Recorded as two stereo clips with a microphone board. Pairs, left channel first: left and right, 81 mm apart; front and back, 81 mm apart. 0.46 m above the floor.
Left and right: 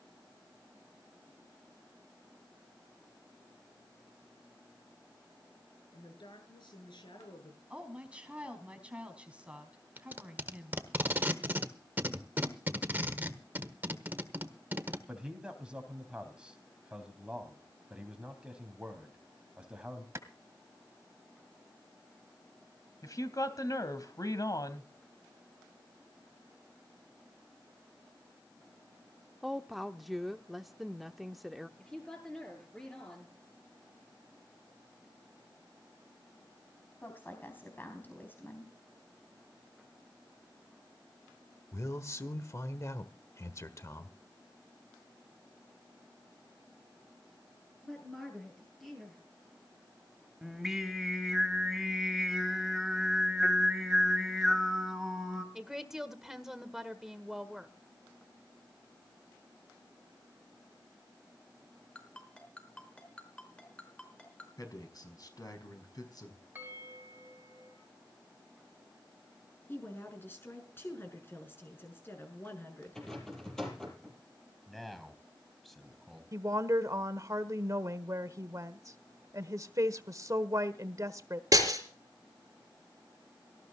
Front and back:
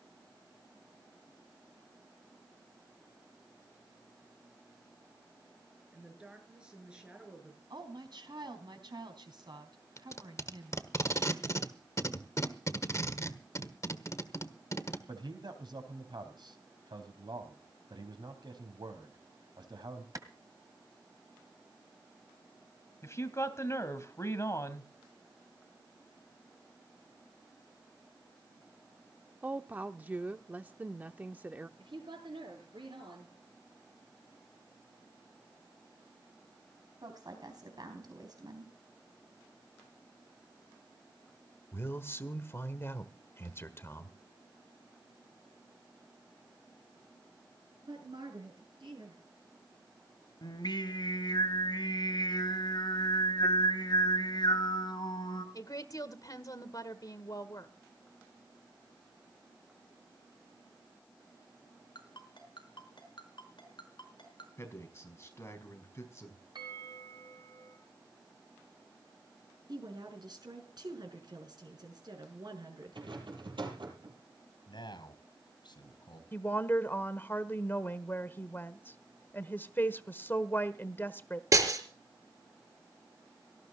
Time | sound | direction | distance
5.9 | a woman speaking | 100° left | 6.5 m
7.7 | a woman speaking | 165° right | 4 m
10.0 | tape being pulled | 30° right | 1.3 m
15.1 | a man speaking | 165° right | 3.5 m
20.1 | a clap | 140° right | 1.9 m
23.0 | a woman speaking | 50° left | 2 m
29.4 | a woman speaking | 175° right | 0.7 m
31.8 | a woman speaking | 170° left | 7.5 m
37.0 | a woman speaking | 155° left | 4 m
41.7 | a man speaking | 50° left | 1.4 m
47.8 | a woman speaking | 170° left | 6 m
50.4 | singing | 5° right | 2.5 m
55.5 | a woman speaking | 5° right | 1.8 m
62.0 | a ringtone | 15° left | 4.5 m
64.6 | a man speaking | 55° left | 4.5 m
66.5 | a bell | 155° right | 5.5 m
69.7 | a woman speaking | 150° left | 5.5 m
73.0 | a rattle | 175° left | 5 m
74.7 | a man speaking | 5° left | 3.5 m
76.3 | a woman speaking | 55° right | 1.3 m
81.5 | breaking glass | 135° right | 5 m